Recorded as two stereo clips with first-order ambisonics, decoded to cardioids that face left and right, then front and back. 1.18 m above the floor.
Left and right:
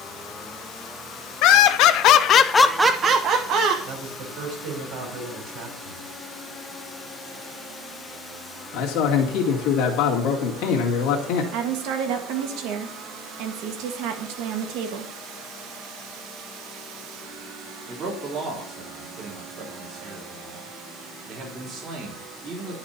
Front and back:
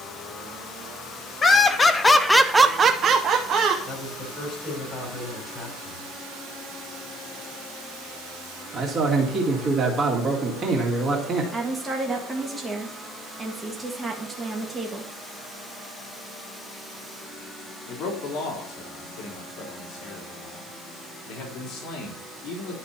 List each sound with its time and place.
1.4 s laughter: 70° left, 1.2 m; by 3.8 s 125° right, 1.1 m
3.9 s a man speaking: 75° right, 4 m
8.7 s a man speaking: 120° left, 2 m
11.5 s a woman speaking: 105° right, 1.9 m
17.9 s a man speaking: 30° right, 3.5 m